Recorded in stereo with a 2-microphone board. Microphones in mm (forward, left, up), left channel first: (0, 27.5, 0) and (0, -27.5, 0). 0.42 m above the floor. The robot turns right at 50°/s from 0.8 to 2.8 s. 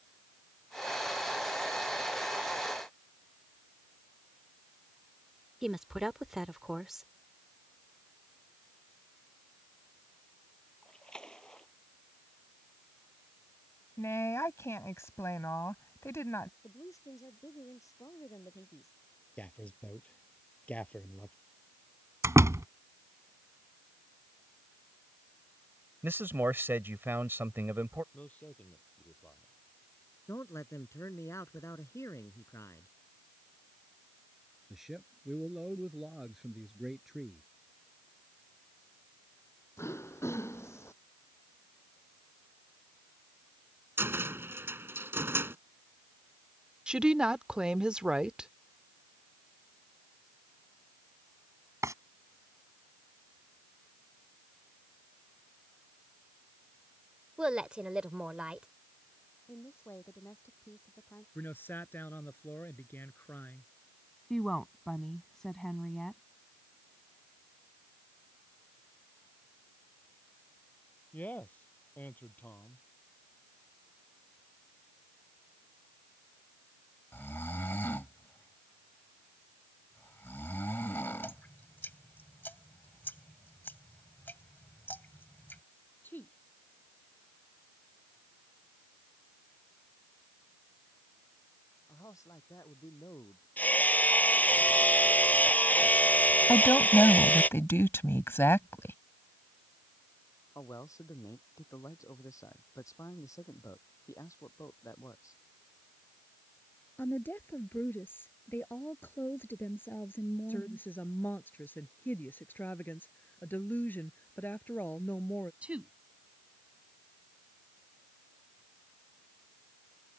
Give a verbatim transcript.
He must put up with that, of course. Nay, I can't explain all. They did not... The blueskins are bigger and stronger than the pinkies. Gaffer's boat. Gaffer in luck. Missus Morse said you found something of importance. Most certainly, he replied. Don't let them turn me out without a hearing, he cried. The ship we will load with logs from these great trees. Should he not claim his right? We'll let in a little more light. In this way, the domestic peace of the country... Bruno sat down on the floor and began crying. He won't, Bunny, said Henriette. Yes, answered Tom. Tea. A house like that would be loathed. I don't know what they do to me exactly. Oh well, said the mate, take the lights over the side, but spying the second boat, he asked what boat that was. On the death of Brutus, they all clothed themselves in mourning. Sir, this is a monstrous and hideous extravagance, a delusion, but after all, no more. Two.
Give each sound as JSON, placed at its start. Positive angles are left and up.
{"t": 5.6, "sound": "a woman speaking", "side_deg": -10}
{"t": 10.8, "sound": "a splash", "side_deg": 15}
{"t": 14.0, "sound": "a woman speaking", "side_deg": 55}
{"t": 16.6, "sound": "a woman speaking", "side_deg": 80}
{"t": 19.4, "sound": "a man speaking", "side_deg": 25}
{"t": 22.2, "sound": "a door slam", "side_deg": -60}
{"t": 26.0, "sound": "a man speaking", "side_deg": -45}
{"t": 28.1, "sound": "a man speaking", "side_deg": 30}
{"t": 30.3, "sound": "a man speaking", "side_deg": 65}
{"t": 34.7, "sound": "a man speaking", "side_deg": -5}
{"t": 39.8, "sound": "throat clearing", "side_deg": 55}
{"t": 44.0, "sound": "a cupboard door", "side_deg": -45}
{"t": 46.9, "sound": "a woman speaking", "side_deg": -20}
{"t": 51.8, "sound": "a drawer", "side_deg": -70}
{"t": 57.4, "sound": "a woman speaking", "side_deg": -20}
{"t": 59.5, "sound": "a woman speaking", "side_deg": 50}
{"t": 61.4, "sound": "a man speaking", "side_deg": 40}
{"t": 64.3, "sound": "a woman speaking", "side_deg": 10}
{"t": 71.1, "sound": "a man speaking", "side_deg": 30}
{"t": 77.1, "sound": "snoring", "side_deg": 40}
{"t": 81.2, "sound": "dripping", "side_deg": 40}
{"t": 86.0, "sound": "a woman speaking", "side_deg": 35}
{"t": 91.9, "sound": "a man speaking", "side_deg": 80}
{"t": 93.6, "sound": "hammering", "side_deg": 30}
{"t": 96.5, "sound": "a woman speaking", "side_deg": 50}
{"t": 100.5, "sound": "a man speaking", "side_deg": 75}
{"t": 107.0, "sound": "a woman speaking", "side_deg": 40}
{"t": 110.5, "sound": "a woman speaking", "side_deg": 35}
{"t": 115.6, "sound": "a woman speaking", "side_deg": -25}